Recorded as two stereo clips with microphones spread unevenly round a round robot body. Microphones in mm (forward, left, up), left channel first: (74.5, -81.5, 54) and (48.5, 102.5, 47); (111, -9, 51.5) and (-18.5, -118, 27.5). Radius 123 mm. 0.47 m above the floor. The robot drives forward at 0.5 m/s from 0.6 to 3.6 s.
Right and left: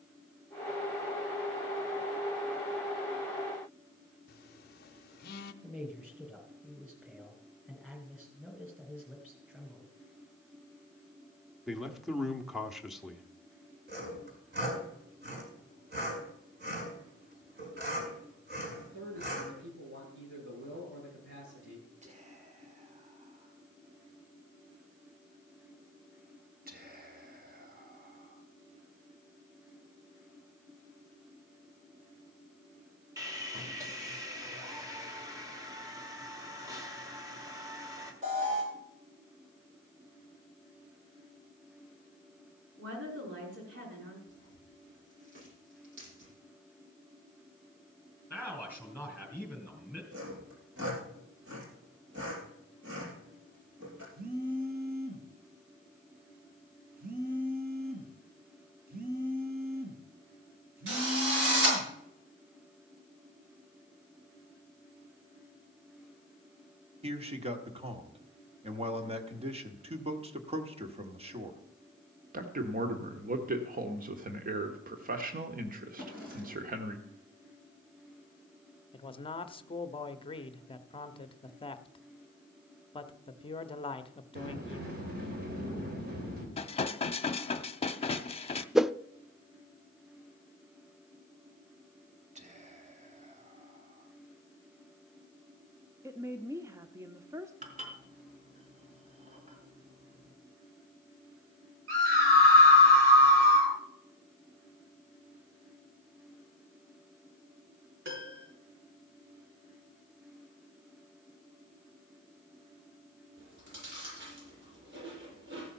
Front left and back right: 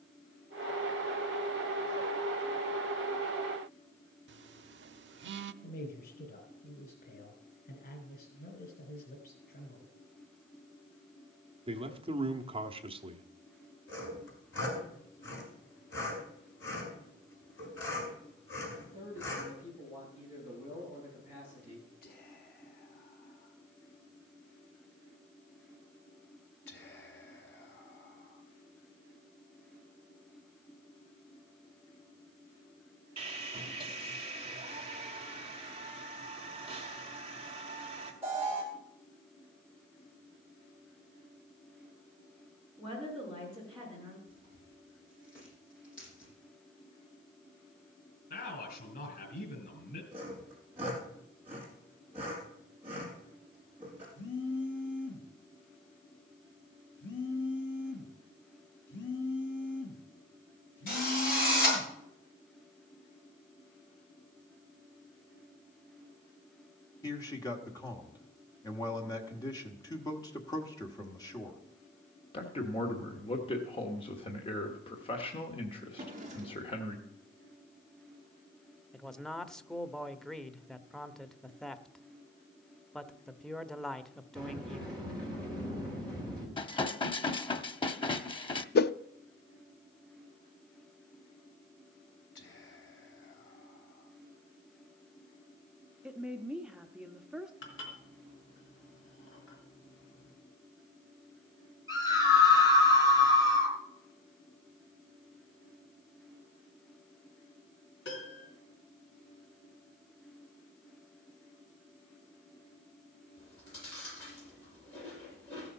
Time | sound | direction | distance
4.3 | a phone buzzing | 130° right | 0.5 m
5.6 | a man speaking | 15° left | 3.5 m
11.7 | a man speaking | 175° right | 1.1 m
13.9 | sawing | 70° left | 6 m
18.8 | a man speaking | 105° left | 9.5 m
22.0 | whispering | 60° left | 1.8 m
26.7 | whispering | 65° left | 3.5 m
33.2 | sawing | 165° left | 1.9 m
38.2 | an alarm | 145° left | 4 m
42.8 | a woman speaking | 130° left | 5.5 m
44.3 | tearing paper | 95° left | 9 m
48.3 | a man speaking | 15° left | 3.5 m
50.1 | sawing | 135° left | 4 m
54.1 | a phone buzzing | 60° left | 2 m
60.9 | a drill | 95° left | 8 m
67.0 | a man speaking | 105° left | 1.4 m
72.3 | a man speaking | 100° left | 1.2 m
76.0 | a drawer | 150° left | 3 m
78.9 | a man speaking | 60° right | 0.8 m
84.3 | a sliding door | 130° left | 3 m
86.6 | dishes clattering | 25° right | 0.9 m
88.8 | a whoosh | 10° left | 0.5 m
92.3 | whispering | 50° left | 3 m
96.0 | a woman speaking | 155° left | 0.8 m
97.6 | dishes clattering | 50° left | 3.5 m
101.9 | a scream | 110° left | 8 m
108.0 | a piano | 80° left | 5.5 m
113.4 | chewing | 80° left | 7.5 m